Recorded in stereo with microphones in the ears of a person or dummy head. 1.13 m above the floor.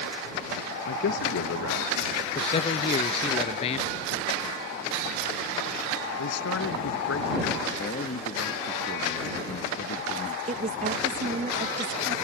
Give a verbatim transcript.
I guess it was around. For several years, he led a band. They started with breaking all into that. It was at this moment of this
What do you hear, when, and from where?
0.8 s a man speaking: 70° left (ahead or behind); by 2.2 s 80° left
2.4 s a man speaking: 35° left (ahead or behind)
6.2 s a man speaking: 65° left (ahead or behind)
7.8 s a man speaking: 55° left (ahead or behind)
10.5 s a woman speaking: 40° right (ahead or behind)